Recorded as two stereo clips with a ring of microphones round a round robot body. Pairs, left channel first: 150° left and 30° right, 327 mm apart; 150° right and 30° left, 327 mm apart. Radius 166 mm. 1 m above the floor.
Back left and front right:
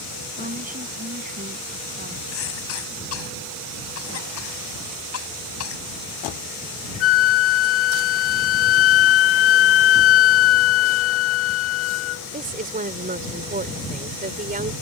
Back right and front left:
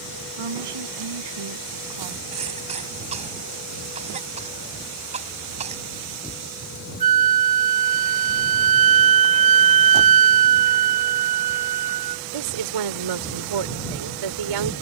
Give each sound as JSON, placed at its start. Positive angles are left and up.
{"t": 0.4, "sound": "a woman speaking", "azimuth_deg": 35}
{"t": 2.3, "sound": "a cough", "azimuth_deg": 100}
{"t": 7.0, "sound": "a flute", "azimuth_deg": 100}
{"t": 12.3, "sound": "a woman speaking", "azimuth_deg": 40}